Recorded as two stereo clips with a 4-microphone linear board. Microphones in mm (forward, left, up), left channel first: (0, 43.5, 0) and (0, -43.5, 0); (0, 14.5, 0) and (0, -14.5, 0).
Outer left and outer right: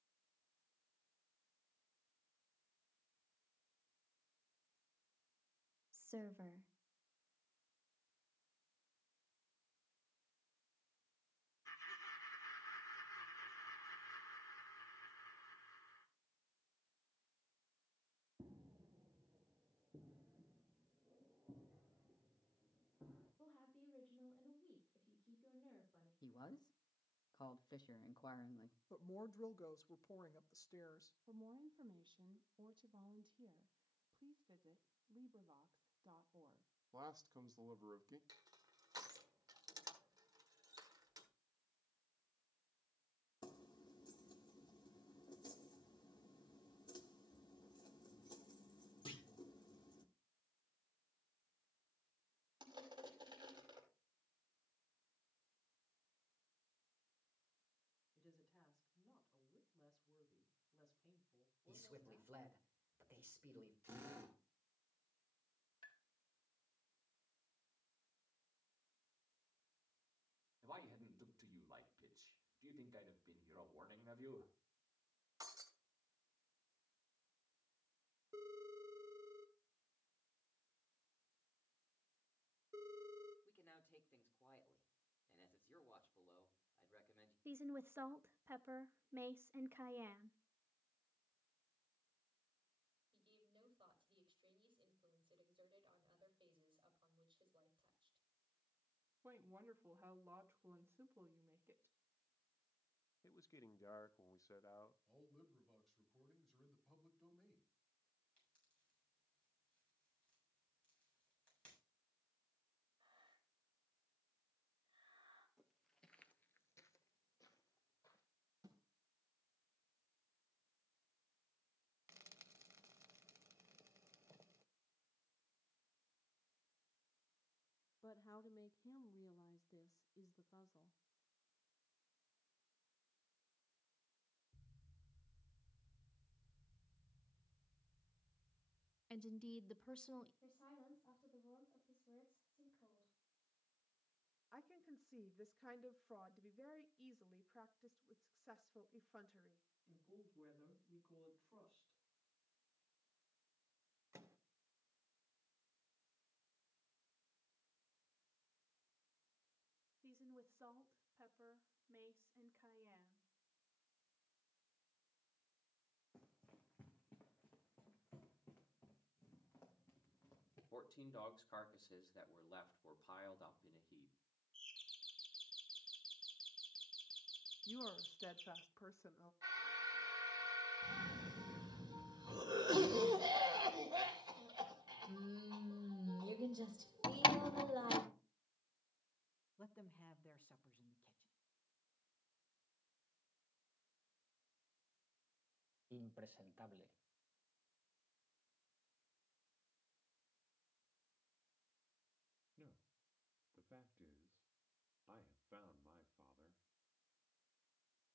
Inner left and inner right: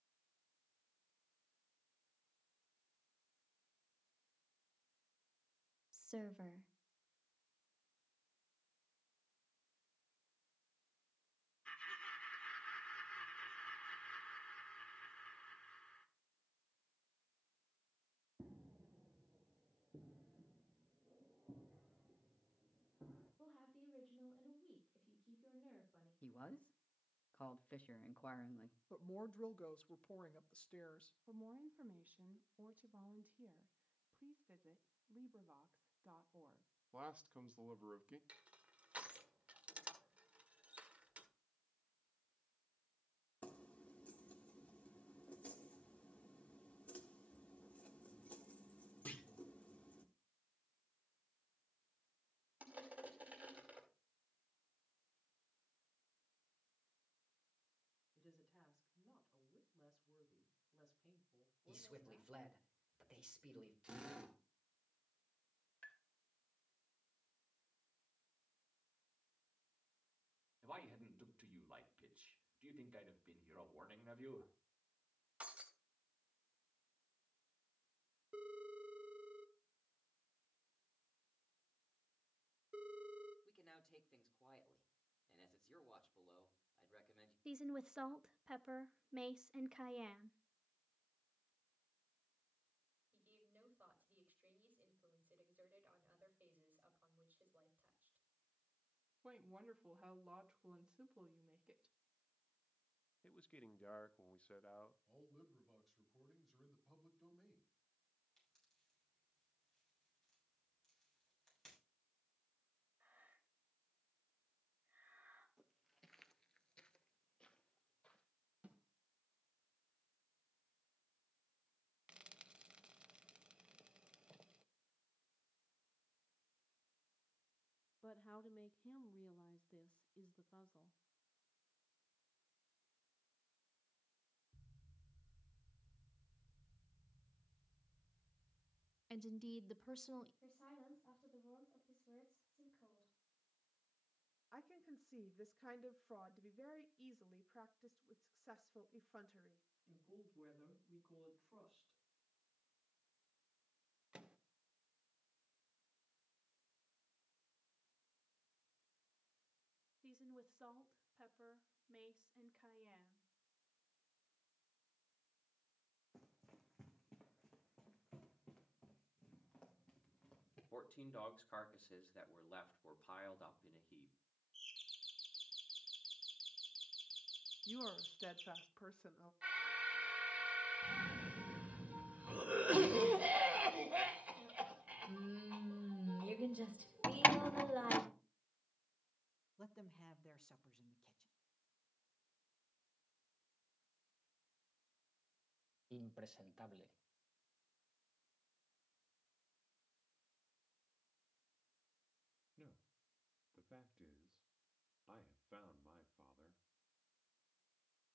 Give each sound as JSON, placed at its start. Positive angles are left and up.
{"t": 5.9, "sound": "a woman speaking", "side_deg": -30, "distance_m": 0.8}
{"t": 11.7, "sound": "laughter", "side_deg": 40, "distance_m": 2.5}
{"t": 18.4, "sound": "footsteps", "side_deg": -50, "distance_m": 1.3}
{"t": 23.4, "sound": "a woman speaking", "side_deg": 15, "distance_m": 3.5}
{"t": 26.2, "sound": "a man speaking", "side_deg": 55, "distance_m": 0.8}
{"t": 28.9, "sound": "a woman speaking", "side_deg": 40, "distance_m": 0.7}
{"t": 31.3, "sound": "a woman speaking", "side_deg": -70, "distance_m": 1.0}
{"t": 36.9, "sound": "a man speaking", "side_deg": -50, "distance_m": 0.7}
{"t": 38.3, "sound": "crushing", "side_deg": -50, "distance_m": 1.5}
{"t": 43.4, "sound": "keys jangling", "side_deg": 60, "distance_m": 1.2}
{"t": 49.0, "sound": "a clunk", "side_deg": 80, "distance_m": 1.7}
{"t": 52.6, "sound": "crushing", "side_deg": -55, "distance_m": 4.5}
{"t": 58.1, "sound": "a woman speaking", "side_deg": 5, "distance_m": 7.0}
{"t": 61.7, "sound": "a man speaking", "side_deg": -25, "distance_m": 3.5}
{"t": 63.8, "sound": "a drill", "side_deg": -25, "distance_m": 2.5}
{"t": 65.8, "sound": "tapping", "side_deg": 70, "distance_m": 2.5}
{"t": 70.6, "sound": "a man speaking", "side_deg": -45, "distance_m": 2.5}
{"t": 75.4, "sound": "breaking glass", "side_deg": -45, "distance_m": 2.0}
{"t": 78.3, "sound": "a phone ringing", "side_deg": -40, "distance_m": 0.9}
{"t": 83.5, "sound": "a man speaking", "side_deg": 25, "distance_m": 2.0}
{"t": 87.5, "sound": "a woman speaking", "side_deg": -30, "distance_m": 0.7}
{"t": 93.1, "sound": "a woman speaking", "side_deg": -75, "distance_m": 4.5}
{"t": 99.2, "sound": "a woman speaking", "side_deg": -30, "distance_m": 1.5}
{"t": 103.2, "sound": "a man speaking", "side_deg": 40, "distance_m": 0.6}
{"t": 105.1, "sound": "a man speaking", "side_deg": 5, "distance_m": 4.5}
{"t": 108.4, "sound": "a pop", "side_deg": 15, "distance_m": 7.5}
{"t": 113.0, "sound": "breathing", "side_deg": -80, "distance_m": 2.0}
{"t": 115.6, "sound": "footsteps", "side_deg": 0, "distance_m": 1.4}
{"t": 118.6, "sound": "a snare drum", "side_deg": -45, "distance_m": 3.0}
{"t": 122.1, "sound": "frying", "side_deg": -35, "distance_m": 0.7}
{"t": 128.0, "sound": "a woman speaking", "side_deg": 40, "distance_m": 0.6}
{"t": 134.5, "sound": "an explosion", "side_deg": 50, "distance_m": 1.6}
{"t": 139.1, "sound": "a woman speaking", "side_deg": 10, "distance_m": 0.5}
{"t": 140.4, "sound": "a woman speaking", "side_deg": 25, "distance_m": 4.5}
{"t": 144.5, "sound": "a woman speaking", "side_deg": 0, "distance_m": 0.7}
{"t": 149.9, "sound": "a woman speaking", "side_deg": 10, "distance_m": 7.5}
{"t": 154.1, "sound": "a microwave", "side_deg": -35, "distance_m": 0.8}
{"t": 160.0, "sound": "a woman speaking", "side_deg": -30, "distance_m": 1.3}
{"t": 166.1, "sound": "running footsteps", "side_deg": 10, "distance_m": 1.9}
{"t": 170.7, "sound": "a man speaking", "side_deg": 55, "distance_m": 1.9}
{"t": 174.5, "sound": "a doorbell", "side_deg": 10, "distance_m": 1.4}
{"t": 177.7, "sound": "a woman speaking", "side_deg": 35, "distance_m": 0.7}
{"t": 179.4, "sound": "an alarm", "side_deg": -40, "distance_m": 4.0}
{"t": 180.8, "sound": "a cough", "side_deg": -55, "distance_m": 3.5}
{"t": 187.0, "sound": "a door slam", "side_deg": 75, "distance_m": 0.9}
{"t": 189.6, "sound": "a man speaking", "side_deg": 20, "distance_m": 0.7}
{"t": 195.9, "sound": "a man speaking", "side_deg": -25, "distance_m": 0.6}
{"t": 202.6, "sound": "a man speaking", "side_deg": -25, "distance_m": 0.8}